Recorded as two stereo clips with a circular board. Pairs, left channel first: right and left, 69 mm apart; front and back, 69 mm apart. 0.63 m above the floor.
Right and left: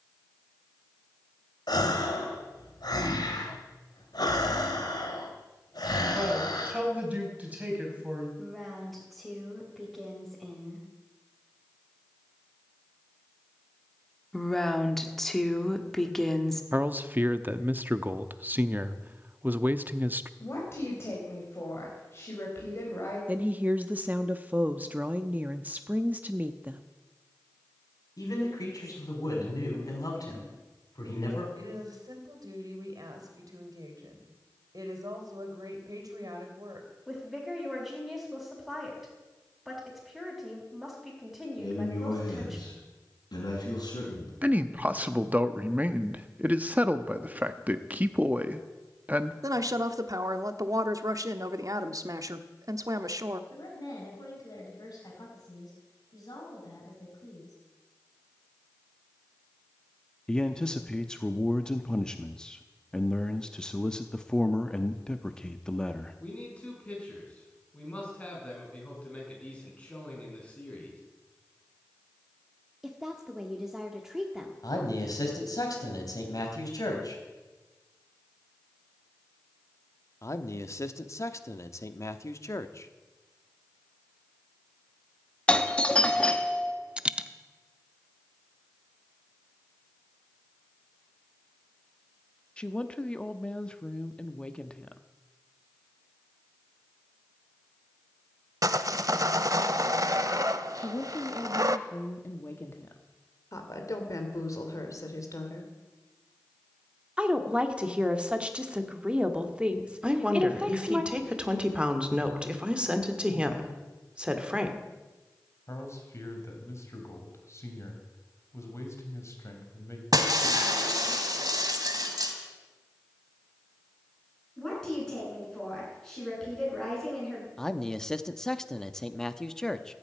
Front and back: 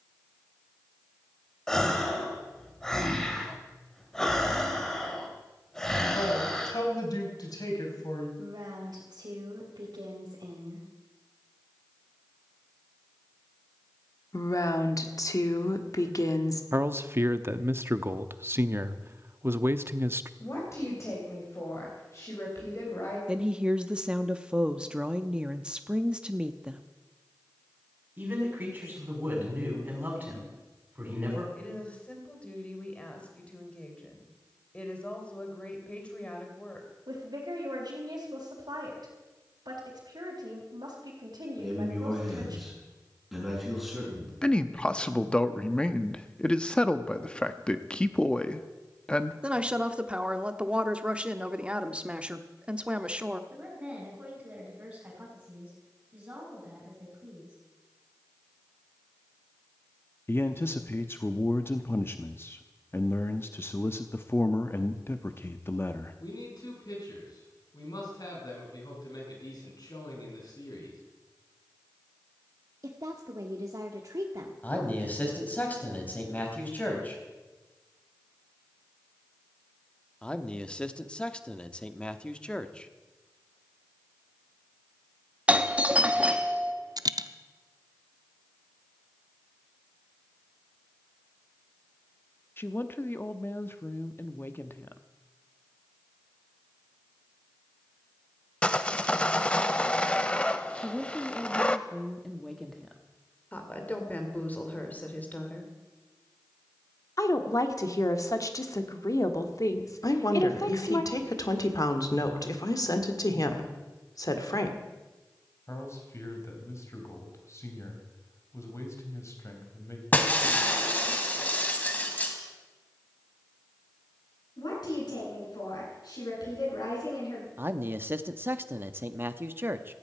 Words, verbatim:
Alright, tell the Duke to take it for you. Round two begins in Round two begins. Charles feared that Mister Gold, Senior, was wasting his strength. What do you take me for? She repeated right. Then he hears the sound of foes drawing near and springs to meet them. Even the creatures of the wood knew and loved him, for he never... It is a simple duty we ask you to engage in. It is also a great patriotic work. With vigor your genius will supply it, but its purity must be continued by close attention. And I feel certain. Any possible doubt remained. It is settled by the fact that keep away, and... Then I shut off the power and let the waters rush in over the atom smasher, and swam ashore. The Red Men, according to their diverse hypotheses, resolve that as they please. He anticipates rewards and punishments, and learns to solicit the former and deprecate the latter. We need two pitchers. We must have them if we hope to make a decent showing in the series. If that's the way you desire to treat them. I'm the assistant sexton at Saint Matthew's Church. I'm the assistant sexton at Saint Matthew's Church. She went to the old man's room and wakened him. She went to the old man's room and wakened him. Papa, don't bamboozle her, said his daughter. I don't like to hear of such disagreeable things. I wonder if he'd my... take a twenty-pound note if I sent it to him, said Frank. Charles feared that Mister Gold, Senior, was wasting his strength and making... What do you take me for? She repeated, rising in her... I'm the assistant sexton at Saint Matthew's Church.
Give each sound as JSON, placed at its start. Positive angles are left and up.
{"t": 1.7, "sound": "a gasp", "azimuth_deg": -80, "distance_m": 2.0}
{"t": 6.1, "sound": "a man speaking", "azimuth_deg": 20, "distance_m": 4.0}
{"t": 8.4, "sound": "a woman speaking", "azimuth_deg": 180, "distance_m": 3.0}
{"t": 14.3, "sound": "a woman speaking", "azimuth_deg": -10, "distance_m": 1.4}
{"t": 16.7, "sound": "a man speaking", "azimuth_deg": 140, "distance_m": 0.7}
{"t": 20.4, "sound": "a woman speaking", "azimuth_deg": -40, "distance_m": 3.5}
{"t": 23.3, "sound": "a woman speaking", "azimuth_deg": 120, "distance_m": 0.6}
{"t": 28.2, "sound": "a man speaking", "azimuth_deg": -115, "distance_m": 6.0}
{"t": 31.6, "sound": "a woman speaking", "azimuth_deg": 70, "distance_m": 3.0}
{"t": 37.1, "sound": "a woman speaking", "azimuth_deg": 175, "distance_m": 4.0}
{"t": 41.6, "sound": "a man speaking", "azimuth_deg": -95, "distance_m": 5.0}
{"t": 44.4, "sound": "a man speaking", "azimuth_deg": 55, "distance_m": 0.7}
{"t": 49.4, "sound": "a woman speaking", "azimuth_deg": 110, "distance_m": 1.0}
{"t": 53.5, "sound": "a woman speaking", "azimuth_deg": -115, "distance_m": 5.0}
{"t": 60.3, "sound": "a man speaking", "azimuth_deg": -20, "distance_m": 0.7}
{"t": 66.2, "sound": "a man speaking", "azimuth_deg": -20, "distance_m": 5.5}
{"t": 72.8, "sound": "a woman speaking", "azimuth_deg": 170, "distance_m": 1.3}
{"t": 74.6, "sound": "a man speaking", "azimuth_deg": -65, "distance_m": 3.5}
{"t": 80.2, "sound": "a man speaking", "azimuth_deg": -70, "distance_m": 0.9}
{"t": 85.5, "sound": "a doorbell", "azimuth_deg": -140, "distance_m": 1.1}
{"t": 87.0, "sound": "a dropped coin", "azimuth_deg": 165, "distance_m": 0.6}
{"t": 92.6, "sound": "a woman speaking", "azimuth_deg": -30, "distance_m": 0.8}
{"t": 98.6, "sound": "sawing", "azimuth_deg": 70, "distance_m": 0.6}
{"t": 100.8, "sound": "a woman speaking", "azimuth_deg": -85, "distance_m": 1.1}
{"t": 103.5, "sound": "a woman speaking", "azimuth_deg": -65, "distance_m": 2.5}
{"t": 107.2, "sound": "a woman speaking", "azimuth_deg": 15, "distance_m": 1.4}
{"t": 110.0, "sound": "a woman speaking", "azimuth_deg": 15, "distance_m": 1.6}
{"t": 115.7, "sound": "a man speaking", "azimuth_deg": -45, "distance_m": 3.0}
{"t": 120.1, "sound": "breaking glass", "azimuth_deg": 65, "distance_m": 1.8}
{"t": 124.6, "sound": "a woman speaking", "azimuth_deg": -10, "distance_m": 8.5}
{"t": 127.6, "sound": "a man speaking", "azimuth_deg": -165, "distance_m": 0.7}